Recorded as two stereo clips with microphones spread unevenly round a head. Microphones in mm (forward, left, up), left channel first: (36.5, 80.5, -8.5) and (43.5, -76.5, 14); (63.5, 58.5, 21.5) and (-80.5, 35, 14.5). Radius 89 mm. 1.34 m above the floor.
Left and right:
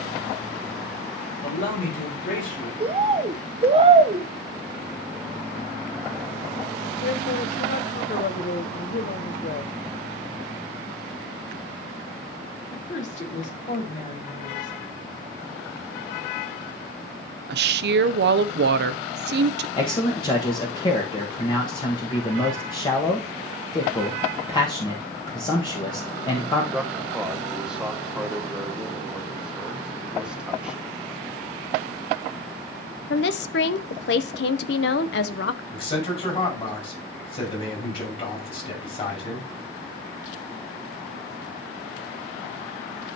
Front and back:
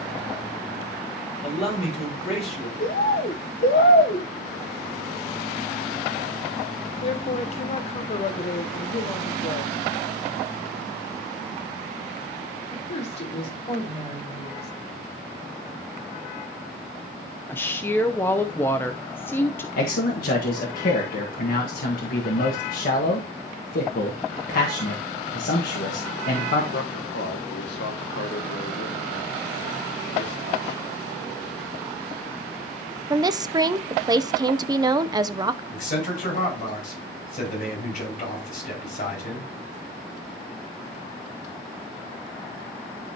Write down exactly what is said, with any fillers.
Allow me to embrace you. Therefore, I cannot counteract you on your way. At first, it was ordinary noise. A sheer wall of water seemed to... Excellent judges of character pronounced him to be the most shallow, fickle, passionate, presumptuous, and... Doctor Claude, the soft part of your uniform. From this spring, the place came to be known as Rock... Eccentrics or hotbox, said the man who jumped off the step beside him.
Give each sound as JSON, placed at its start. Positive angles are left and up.
{"t": 1.4, "sound": "a man speaking", "azimuth_deg": 55, "distance_m": 5.0}
{"t": 2.8, "sound": "a bird", "azimuth_deg": -30, "distance_m": 0.8}
{"t": 7.0, "sound": "a man speaking", "azimuth_deg": 55, "distance_m": 0.8}
{"t": 12.7, "sound": "a woman speaking", "azimuth_deg": 55, "distance_m": 2.5}
{"t": 17.5, "sound": "a woman speaking", "azimuth_deg": -70, "distance_m": 0.6}
{"t": 19.8, "sound": "a man speaking", "azimuth_deg": 30, "distance_m": 1.4}
{"t": 26.7, "sound": "a man speaking", "azimuth_deg": -5, "distance_m": 1.6}
{"t": 33.1, "sound": "a woman speaking", "azimuth_deg": 125, "distance_m": 0.7}
{"t": 35.7, "sound": "a man speaking", "azimuth_deg": 40, "distance_m": 5.5}